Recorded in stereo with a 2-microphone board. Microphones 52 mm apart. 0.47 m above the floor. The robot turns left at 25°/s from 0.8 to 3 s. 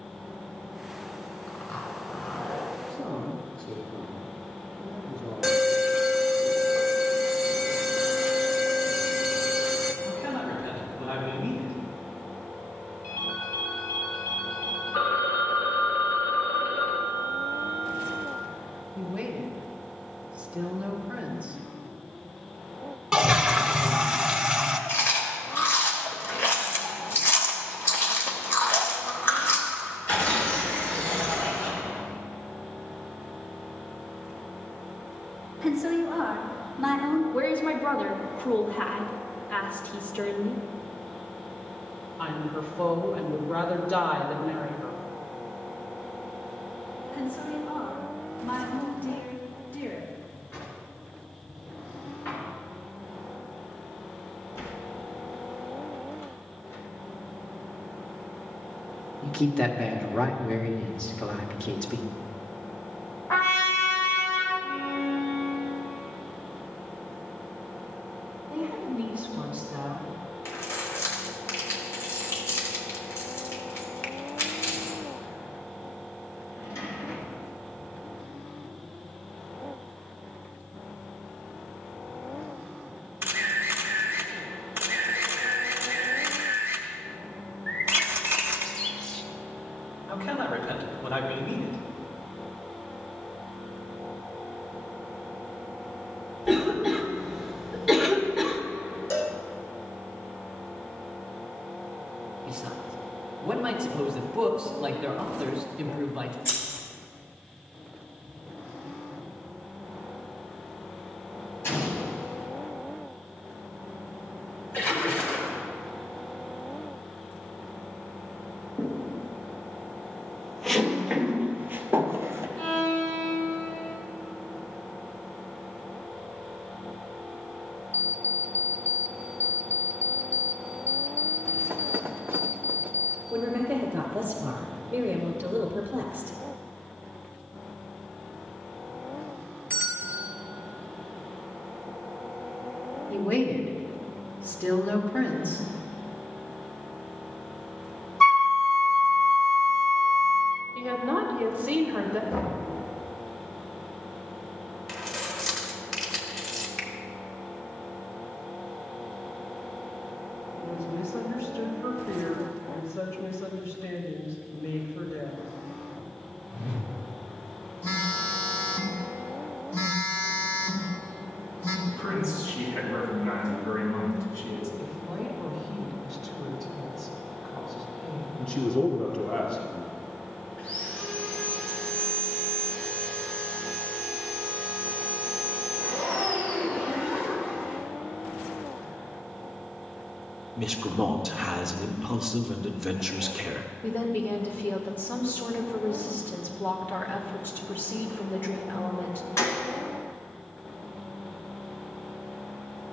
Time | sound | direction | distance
1.5 | a zipper | 60° left | 1.8 m
2.9 | a man speaking | 30° left (ahead or behind) | 3 m
5.4 | an alarm | 10° right (ahead or behind) | 0.6 m
10.0 | a man speaking | 75° left (ahead or behind) | 2.5 m
13.0 | a ringtone | 55° left (ahead or behind) | 2.5 m
14.9 | a phone ringing | 70° left (ahead or behind) | 1.2 m
18.9 | a woman speaking | 25° right (ahead or behind) | 0.9 m
23.1 | a toilet flushing | 10° right (ahead or behind) | 0.6 m
24.9 | chewing | 50° left (ahead or behind) | 1.0 m
30.1 | tearing paper | 45° left (ahead or behind) | 3 m
35.6 | a woman speaking | 5° right (ahead or behind) | 1.2 m
37.3 | a woman speaking | 30° left (ahead or behind) | 0.9 m
42.2 | a woman speaking | 30° left (ahead or behind) | 1.6 m
47.1 | a woman speaking | 40° left (ahead or behind) | 1.2 m
50.2 | a drawer | 60° left (ahead or behind) | 3 m
54.6 | a sliding door | 70° left (ahead or behind) | 1.6 m
59.2 | a man speaking | 20° left (ahead or behind) | 0.9 m
63.3 | a trumpet | 65° left (ahead or behind) | 1.1 m
64.6 | a violin | 85° left | 2 m
68.5 | a woman speaking | 30° right (ahead or behind) | 1.4 m
70.5 | keys jangling | 65° left (ahead or behind) | 1.3 m
74.0 | a finger snap | 25° left (ahead or behind) | 0.7 m
76.5 | a drawer | 75° left (ahead or behind) | 3 m
83.2 | a camera shutter | 50° right (ahead or behind) | 0.8 m
87.7 | a bird | 20° left (ahead or behind) | 0.6 m
90.1 | a man speaking | 50° left (ahead or behind) | 1.7 m
96.5 | a cough | 5° right (ahead or behind) | 0.9 m
99.1 | a cowbell | 70° left (ahead or behind) | 1.3 m
102.5 | a man speaking | 20° right (ahead or behind) | 1.1 m
106.5 | scissors | 55° left (ahead or behind) | 3.5 m
111.7 | an explosion | 65° left (ahead or behind) | 1.6 m
114.7 | a splash | 40° left (ahead or behind) | 1.7 m
118.8 | footsteps | 45° left (ahead or behind) | 1.4 m
122.6 | a violin | 45° left (ahead or behind) | 2 m
127.9 | an alarm clock | 45° right (ahead or behind) | 0.5 m
133.3 | a woman speaking | 40° right (ahead or behind) | 1.4 m
139.7 | a bell | 25° left (ahead or behind) | 1.5 m
143.1 | a woman speaking | 40° left (ahead or behind) | 1.3 m
148.2 | a flute | 15° left (ahead or behind) | 0.7 m
150.8 | a woman speaking | 30° right (ahead or behind) | 0.8 m
152.3 | knocking | 85° left | 3.5 m
154.9 | keys jangling | 5° left (ahead or behind) | 1.3 m
156.8 | a finger snap | 10° left (ahead or behind) | 1.0 m
160.5 | a woman speaking | 65° left (ahead or behind) | 1.7 m
166.5 | a whoosh | 55° left (ahead or behind) | 1.9 m
167.8 | a phone buzzing | 45° left (ahead or behind) | 2 m
171.9 | a man speaking | 80° left | 3.5 m
174.8 | a woman speaking | 10° left (ahead or behind) | 1.8 m
178.4 | a man speaking | 25° left (ahead or behind) | 2.5 m
180.6 | sawing | 30° left (ahead or behind) | 3.5 m
185.8 | a zipper | 60° left (ahead or behind) | 2.5 m
190.6 | a man speaking | 10° right (ahead or behind) | 0.7 m
193.8 | a woman speaking | 40° left (ahead or behind) | 1.2 m
199.4 | a gunshot | 85° left | 1.2 m